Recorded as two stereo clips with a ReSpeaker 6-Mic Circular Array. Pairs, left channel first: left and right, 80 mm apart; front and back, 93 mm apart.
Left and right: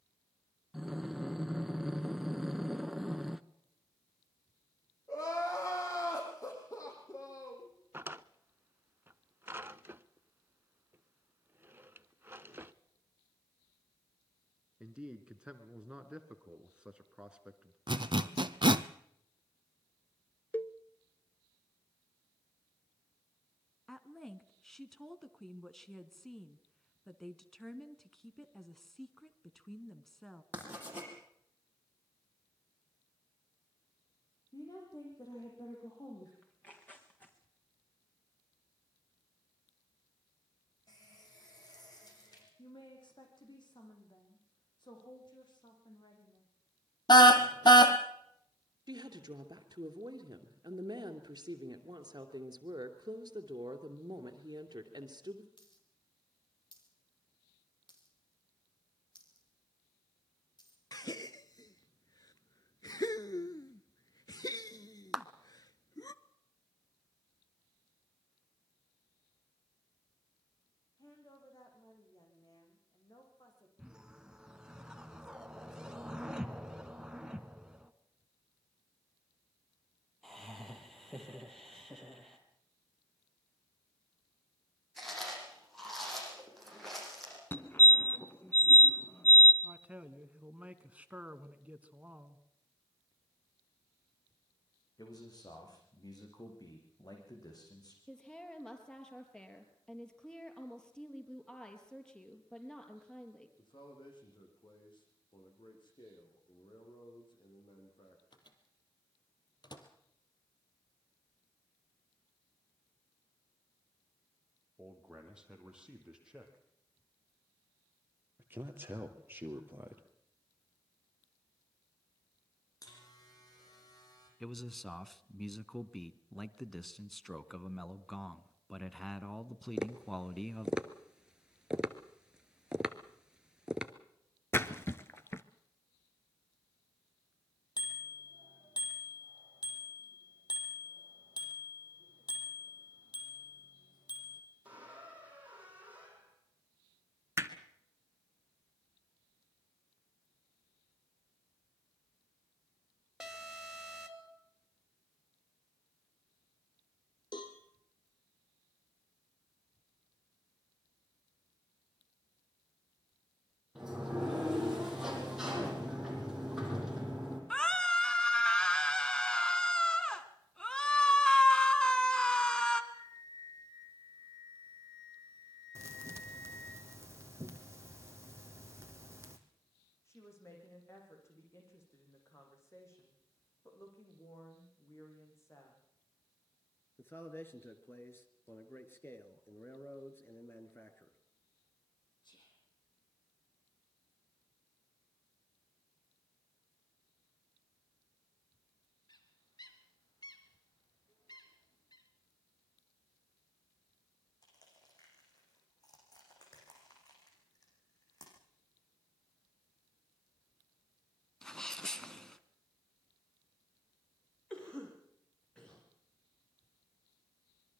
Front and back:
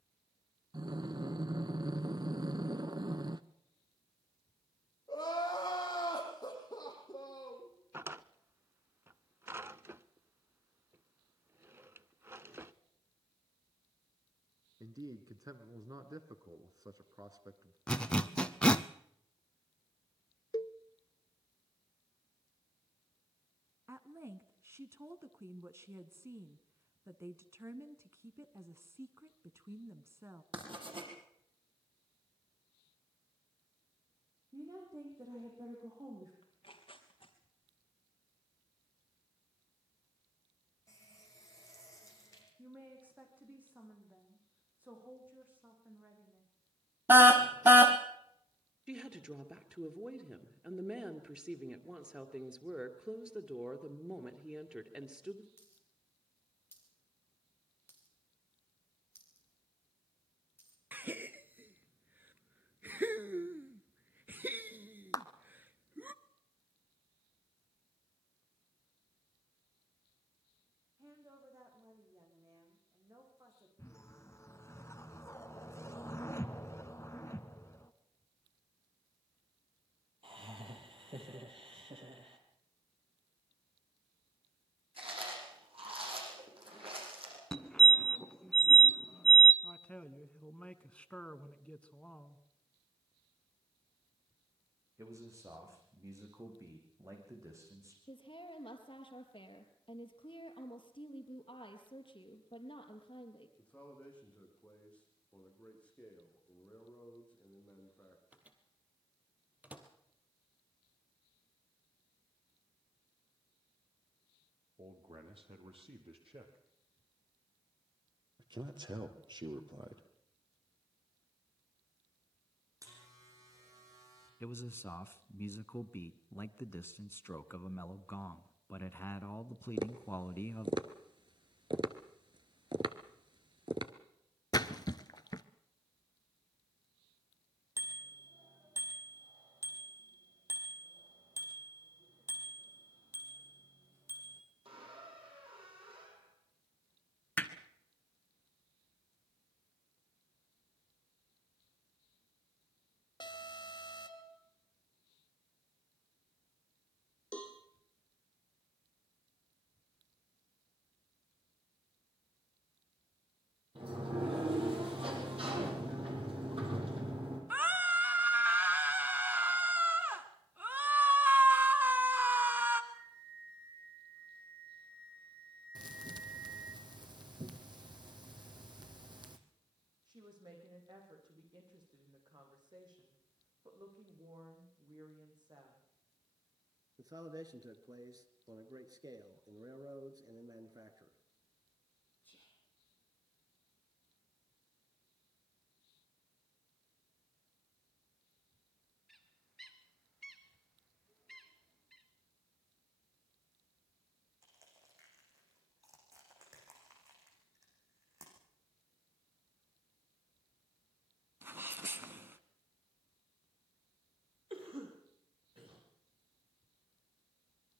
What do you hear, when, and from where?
0.7 s breathing: 175° right, 0.8 m
5.1 s crying: 45° left, 6.5 m
7.9 s a drawer: 135° right, 0.6 m
14.8 s a man speaking: 165° right, 2.0 m
17.9 s a zipper: 80° right, 1.0 m
20.5 s a cowbell: 25° left, 0.6 m
23.9 s a woman speaking: 170° left, 1.5 m
30.5 s writing: 155° right, 6.5 m
34.5 s a woman speaking: 130° left, 6 m
36.4 s tearing paper: 20° left, 3.5 m
40.9 s a running tap: 55° left, 6 m
42.6 s a woman speaking: 110° left, 8 m
47.1 s a car horn: 115° left, 2.5 m
48.9 s a woman speaking: 100° right, 2.5 m
55.6 s a dropped coin: 65° left, 4 m
60.9 s a gasp: 115° left, 0.7 m
65.1 s a clap: 10° right, 1.1 m
71.0 s a woman speaking: 125° left, 9 m
73.8 s a whoosh: 20° right, 1.3 m
80.2 s laughter: 175° left, 5 m
85.0 s chewing: 175° left, 9 m
87.5 s a fire alarm: 75° left, 2 m
89.6 s a man speaking: 55° right, 1.4 m
95.0 s a man speaking: 125° left, 8 m
98.1 s a woman speaking: 10° left, 3.5 m
103.6 s a man speaking: 75° left, 8.5 m
108.3 s a microwave: 105° left, 3 m
114.8 s a man speaking: 170° right, 4.5 m
118.4 s a man speaking: 155° right, 3 m
122.8 s a buzzer: 130° left, 8.5 m
124.4 s a man speaking: 5° left, 1.1 m
129.8 s tapping: 170° right, 1.4 m
134.5 s a splash: 35° left, 1.0 m
137.8 s a bicycle bell: 120° left, 4 m
144.7 s a squeak: 160° right, 5 m
147.4 s hammering: 60° right, 1.6 m
153.2 s an alarm: 10° right, 2.5 m
157.3 s a cowbell: 75° left, 3.5 m
163.8 s a sliding door: 175° right, 7 m
167.5 s a scream: 150° left, 1.3 m
172.9 s a flute: 115° left, 6.5 m
175.8 s a thud: 145° right, 2.5 m
180.1 s a woman speaking: 145° left, 9 m
187.0 s a man speaking: 145° left, 2.5 m
192.2 s whispering: 70° left, 7 m
199.1 s a bird: 85° left, 2.5 m
204.4 s crushing: 125° left, 9 m
211.4 s a sneeze: 160° left, 1.4 m
214.5 s a cough: 165° left, 8.5 m